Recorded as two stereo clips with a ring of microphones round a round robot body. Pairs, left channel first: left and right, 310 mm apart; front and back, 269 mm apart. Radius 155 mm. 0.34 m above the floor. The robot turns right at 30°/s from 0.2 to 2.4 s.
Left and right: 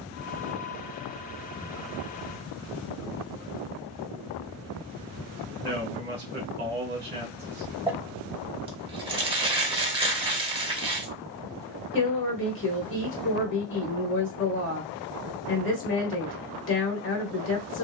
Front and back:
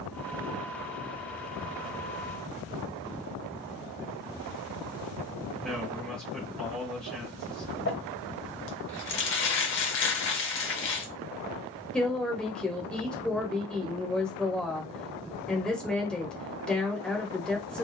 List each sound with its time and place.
5.6 s a man speaking: 85° right, 1.0 m
7.9 s crumpling: 20° right, 0.6 m
11.9 s a woman speaking: 85° left, 1.1 m